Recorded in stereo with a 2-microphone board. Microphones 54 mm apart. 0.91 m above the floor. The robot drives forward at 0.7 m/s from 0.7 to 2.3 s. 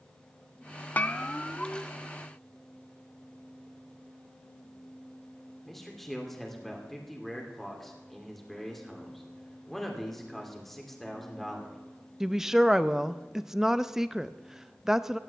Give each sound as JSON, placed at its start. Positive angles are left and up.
{"t": 1.0, "sound": "a bell", "side_deg": 30, "distance_m": 0.6}
{"t": 5.7, "sound": "a man speaking", "side_deg": 5, "distance_m": 3.0}
{"t": 12.2, "sound": "a woman speaking", "side_deg": -5, "distance_m": 0.6}